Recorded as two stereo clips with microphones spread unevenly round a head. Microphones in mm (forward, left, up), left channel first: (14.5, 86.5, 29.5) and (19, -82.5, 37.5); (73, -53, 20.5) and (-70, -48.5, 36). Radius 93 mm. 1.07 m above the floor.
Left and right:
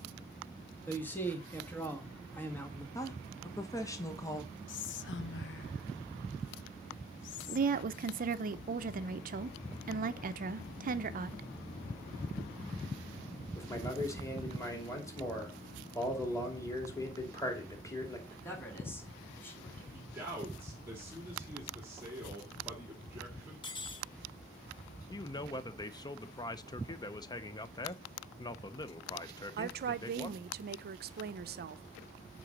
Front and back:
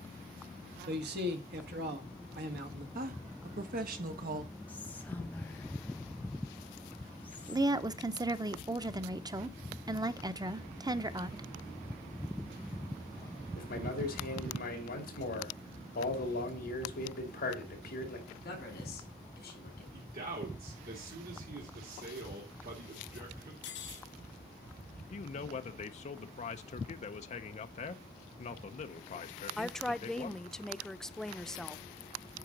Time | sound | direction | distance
0.9 | a man speaking | 170° left | 1.5 m
3.0 | a woman speaking | 160° left | 1.4 m
4.7 | whispering | 80° left | 0.6 m
7.5 | a woman speaking | 120° right | 0.7 m
13.6 | a man speaking | 20° left | 2.5 m
18.3 | a man speaking | 15° left | 4 m
19.9 | a man speaking | 165° right | 2 m
23.6 | cutlery clinking | 25° left | 0.7 m
25.1 | a man speaking | 30° left | 0.5 m
29.6 | a woman speaking | 85° right | 0.6 m